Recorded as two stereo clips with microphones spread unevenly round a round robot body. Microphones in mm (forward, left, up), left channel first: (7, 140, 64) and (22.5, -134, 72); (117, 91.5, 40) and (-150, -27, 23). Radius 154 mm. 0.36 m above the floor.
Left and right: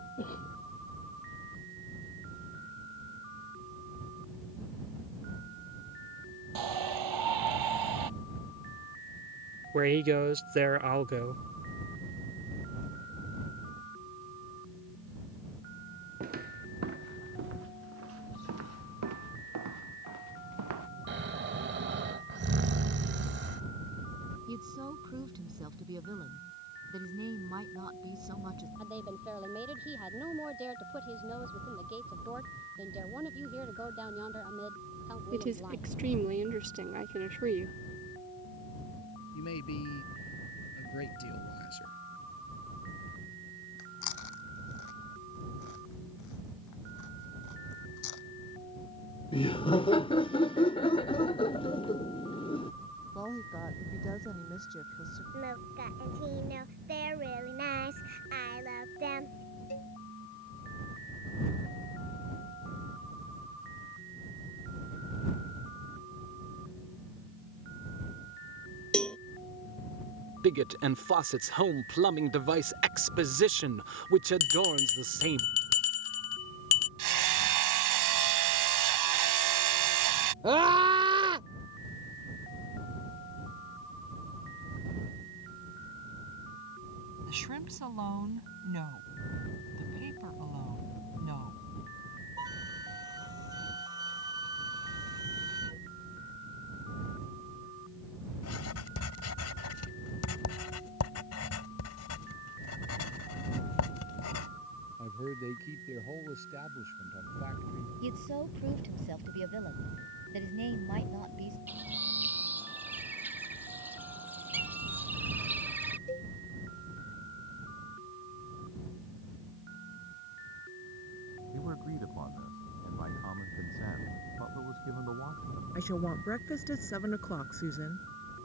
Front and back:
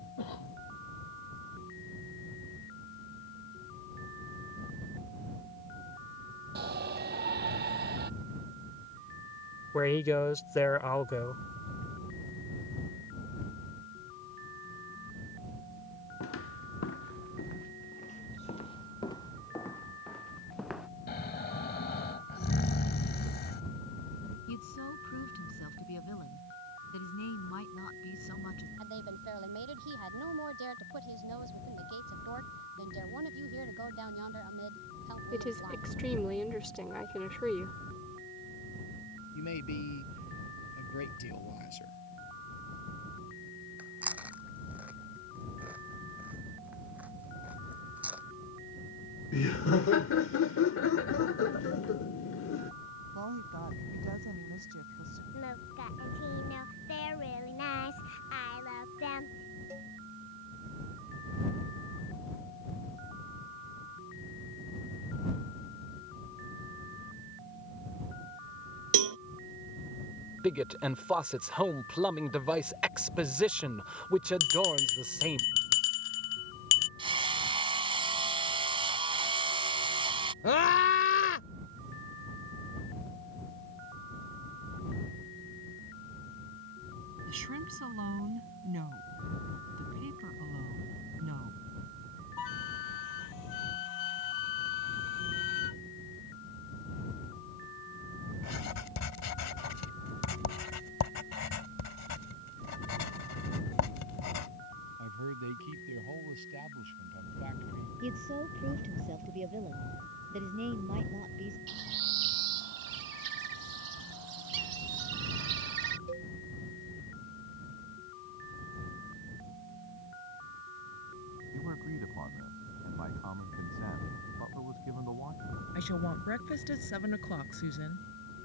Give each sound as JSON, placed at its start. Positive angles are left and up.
{"t": 0.2, "sound": "a cough", "azimuth_deg": 30}
{"t": 6.5, "sound": "a shout", "azimuth_deg": -95}
{"t": 9.7, "sound": "a man speaking", "azimuth_deg": -55}
{"t": 16.2, "sound": "footsteps", "azimuth_deg": -25}
{"t": 21.1, "sound": "snoring", "azimuth_deg": -35}
{"t": 24.5, "sound": "a woman speaking", "azimuth_deg": -10}
{"t": 28.8, "sound": "a woman speaking", "azimuth_deg": -170}
{"t": 35.3, "sound": "a woman speaking", "azimuth_deg": -70}
{"t": 39.3, "sound": "a man speaking", "azimuth_deg": 55}
{"t": 43.8, "sound": "chewing", "azimuth_deg": 120}
{"t": 49.3, "sound": "laughter", "azimuth_deg": 35}
{"t": 53.1, "sound": "a woman speaking", "azimuth_deg": 180}
{"t": 55.3, "sound": "singing", "azimuth_deg": -30}
{"t": 59.7, "sound": "a cowbell", "azimuth_deg": 125}
{"t": 68.9, "sound": "a cowbell", "azimuth_deg": 180}
{"t": 70.4, "sound": "a man speaking", "azimuth_deg": -75}
{"t": 74.4, "sound": "a bell", "azimuth_deg": 60}
{"t": 77.0, "sound": "hammering", "azimuth_deg": -80}
{"t": 80.4, "sound": "a scream", "azimuth_deg": -15}
{"t": 87.3, "sound": "a woman speaking", "azimuth_deg": -110}
{"t": 92.4, "sound": "a flute", "azimuth_deg": -10}
{"t": 98.4, "sound": "writing", "azimuth_deg": 60}
{"t": 105.0, "sound": "a man speaking", "azimuth_deg": -165}
{"t": 108.0, "sound": "a woman speaking", "azimuth_deg": -90}
{"t": 111.7, "sound": "a bird", "azimuth_deg": -170}
{"t": 116.1, "sound": "a cowbell", "azimuth_deg": 155}
{"t": 121.5, "sound": "a man speaking", "azimuth_deg": -120}
{"t": 125.8, "sound": "a woman speaking", "azimuth_deg": 15}